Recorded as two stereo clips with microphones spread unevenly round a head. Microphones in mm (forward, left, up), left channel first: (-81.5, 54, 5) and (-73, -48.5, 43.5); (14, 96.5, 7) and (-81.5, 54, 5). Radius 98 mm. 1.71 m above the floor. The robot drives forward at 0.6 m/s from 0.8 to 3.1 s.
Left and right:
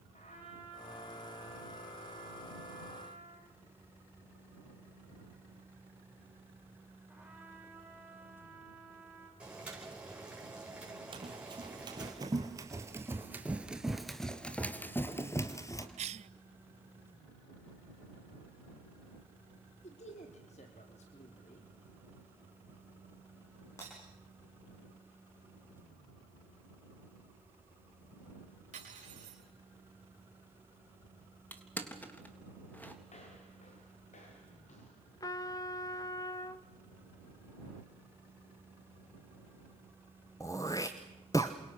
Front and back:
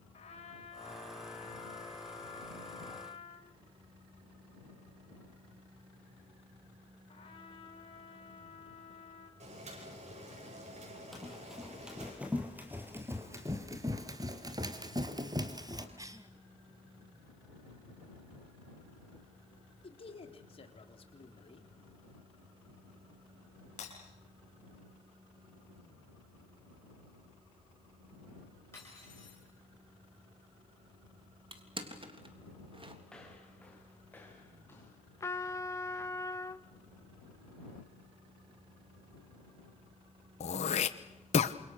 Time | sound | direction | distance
0.1 | a trumpet | 30° left | 3.5 m
7.1 | a trumpet | 20° right | 2.5 m
9.4 | boiling | 165° right | 9.5 m
11.1 | running footsteps | 65° right | 3.5 m
16.0 | a cough | 80° right | 0.7 m
19.8 | a man speaking | 55° left | 3.5 m
23.8 | breaking glass | 15° left | 5.5 m
28.7 | cutlery clinking | 55° right | 5 m
31.5 | crushing | 170° left | 3.5 m
33.0 | footsteps | 105° left | 7 m
35.2 | a trumpet | 15° left | 0.8 m
40.4 | throat clearing | 10° left | 1.0 m